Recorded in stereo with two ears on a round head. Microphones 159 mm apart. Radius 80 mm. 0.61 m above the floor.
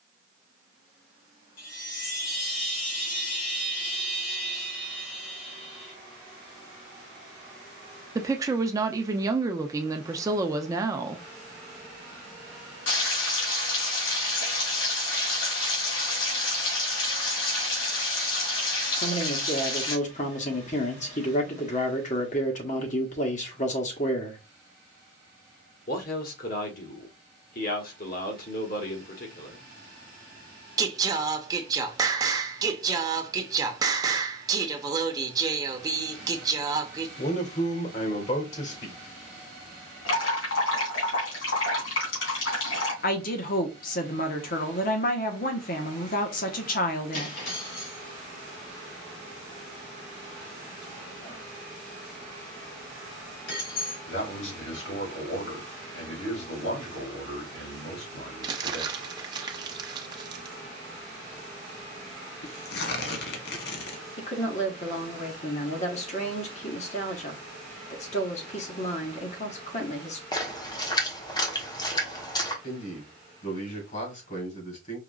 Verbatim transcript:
The picture was not even younger looking than Priscilla was now. Summoning his dad with most promising appearance, he directed the driver to repair to Montague Place, Russell Square. What else could I do? He asked aloud to nobody in particular. Good job, good job. Good job, good job. T double O D J O B, good job, good job. One of whom I am about to speak. I did hope, said the Mother Turtle, that I might have one family without such a child in it. That was the historical order, and it is the logical order in most minds today. He could not live for long away from them without a strange, acute nostalgia that stole his peace of mind and consequently his... Indeed, the leisure class claims a distinct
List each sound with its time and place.
1.6 s a chime: 75° left (ahead or behind), 2 m
8.2 s a woman speaking: 20° right (ahead or behind), 0.5 m
12.9 s frying: 85° left, 2.0 m
19.0 s a man speaking: 45° left (ahead or behind), 1.3 m
25.9 s a man speaking: 55° left (ahead or behind), 1.5 m
30.8 s singing: 20° right (ahead or behind), 0.6 m
37.2 s a man speaking: 40° left (ahead or behind), 1.5 m
40.0 s dripping: 80° left, 2.5 m
43.0 s a woman speaking: 50° left (ahead or behind), 1.0 m
47.1 s cutlery clinking: 80° left, 3 m
54.1 s a man speaking: 75° left (ahead or behind), 3.5 m
58.4 s crumpling: 25° right (ahead or behind), 0.7 m
62.4 s tearing paper: 60° left (ahead or behind), 1.0 m
64.2 s a woman speaking: 40° left (ahead or behind), 1.2 m
70.3 s a splash: 25° left (ahead or behind), 1.2 m
72.6 s a man speaking: 45° left (ahead or behind), 2 m